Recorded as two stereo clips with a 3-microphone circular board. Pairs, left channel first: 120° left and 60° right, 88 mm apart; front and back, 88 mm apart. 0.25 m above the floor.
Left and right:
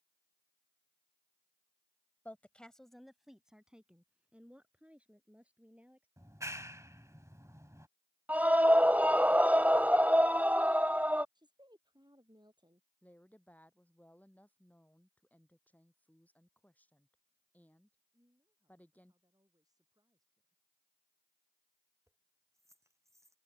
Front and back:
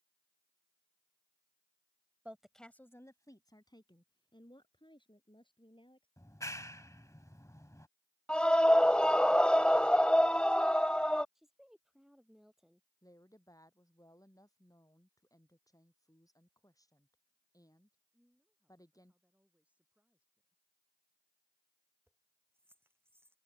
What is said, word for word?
Both the castles and the fleets are taken, and what punishment must we now expect? She's very proud of Milton. Larry the Bat was well enough known to entertain fools unquestioned, and, you know how, but again, how that always surprised me.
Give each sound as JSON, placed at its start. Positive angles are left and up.
{"t": 2.2, "sound": "a woman speaking", "azimuth_deg": 145}
{"t": 6.2, "sound": "a clap", "azimuth_deg": -25}
{"t": 8.3, "sound": "a scream", "azimuth_deg": -50}
{"t": 11.3, "sound": "a woman speaking", "azimuth_deg": -95}
{"t": 13.0, "sound": "a woman speaking", "azimuth_deg": 50}
{"t": 18.1, "sound": "a woman speaking", "azimuth_deg": -105}
{"t": 22.1, "sound": "keys jangling", "azimuth_deg": -115}